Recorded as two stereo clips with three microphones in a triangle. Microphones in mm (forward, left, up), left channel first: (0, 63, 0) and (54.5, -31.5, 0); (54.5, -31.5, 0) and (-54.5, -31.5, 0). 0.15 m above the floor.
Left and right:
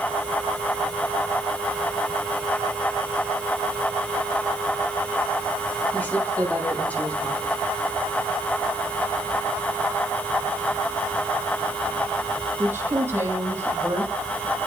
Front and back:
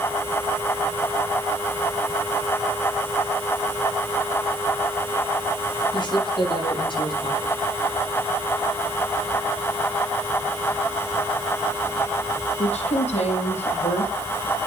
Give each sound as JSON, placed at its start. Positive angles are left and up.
{"t": 5.9, "sound": "a woman speaking", "azimuth_deg": 45, "distance_m": 5.0}
{"t": 12.6, "sound": "a woman speaking", "azimuth_deg": 10, "distance_m": 5.5}